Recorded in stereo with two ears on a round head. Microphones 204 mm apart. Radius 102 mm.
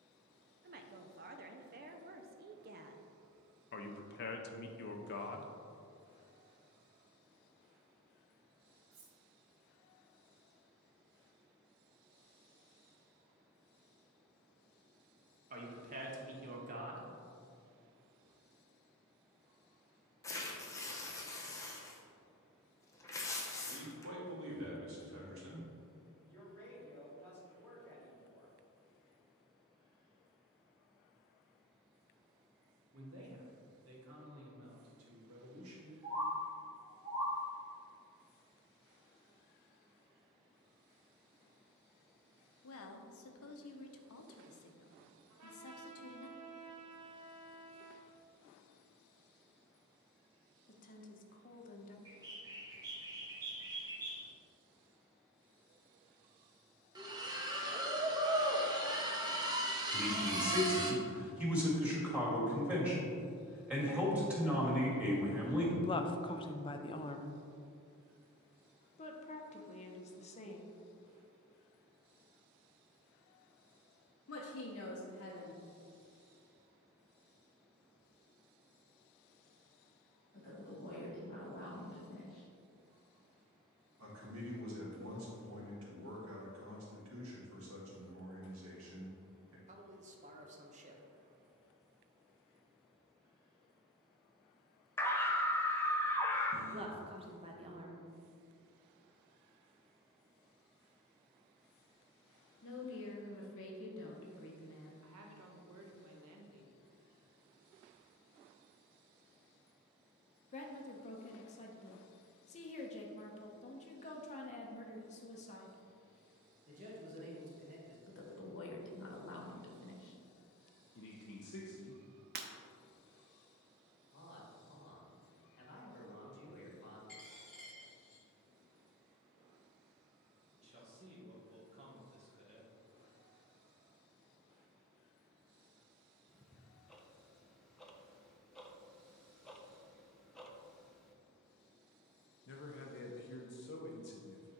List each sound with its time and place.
0.6 s a woman speaking: 45° right (ahead or behind), 0.6 m
3.7 s a man speaking: 50° left (ahead or behind), 0.6 m
8.9 s cutlery clinking: 65° right (ahead or behind), 1.2 m
15.5 s a man speaking: 40° right (ahead or behind), 1.3 m
20.2 s tearing paper: 15° left (ahead or behind), 0.8 m
23.7 s a man speaking: 65° right (ahead or behind), 2 m
26.3 s a man speaking: 10° left (ahead or behind), 2.5 m
32.9 s a man speaking: 75° right (ahead or behind), 1.8 m
36.0 s a bird: 15° right (ahead or behind), 2.5 m
42.6 s a woman speaking: 70° left (ahead or behind), 0.9 m
45.3 s a trumpet: 80° right, 2.5 m
50.7 s a woman speaking: 40° left (ahead or behind), 0.8 m
52.0 s a bird: 20° right (ahead or behind), 1.2 m
57.0 s a splash: 20° right (ahead or behind), 0.9 m
59.9 s a man speaking: 5° right (ahead or behind), 2 m
65.8 s a woman speaking: 25° left (ahead or behind), 0.5 m
69.0 s a woman speaking: 30° left (ahead or behind), 0.8 m
74.3 s a woman speaking: 60° left (ahead or behind), 0.9 m
80.3 s a woman speaking: 45° left (ahead or behind), 1.4 m
84.0 s a man speaking: 70° right (ahead or behind), 2.0 m
89.7 s a man speaking: 35° right (ahead or behind), 1.0 m
95.0 s a scream: 10° left (ahead or behind), 0.6 m
96.7 s a woman speaking: 25° right (ahead or behind), 1.1 m
102.6 s a woman speaking: 65° left (ahead or behind), 1.5 m
105.0 s a woman speaking: 75° right (ahead or behind), 1.2 m
110.5 s a woman speaking: 30° left (ahead or behind), 0.7 m
116.7 s a man speaking: 35° right (ahead or behind), 1.5 m
118.1 s a woman speaking: 60° left (ahead or behind), 1.0 m
121.0 s a man speaking: 55° left (ahead or behind), 0.7 m
122.3 s breaking glass: 45° right (ahead or behind), 0.8 m
124.1 s a man speaking: 50° left (ahead or behind), 2 m
127.1 s a dropped coin: 5° left (ahead or behind), 2 m
130.5 s a man speaking: 30° right (ahead or behind), 1.2 m
136.3 s ticking: 5° left (ahead or behind), 0.6 m
142.5 s a man speaking: 55° left (ahead or behind), 0.7 m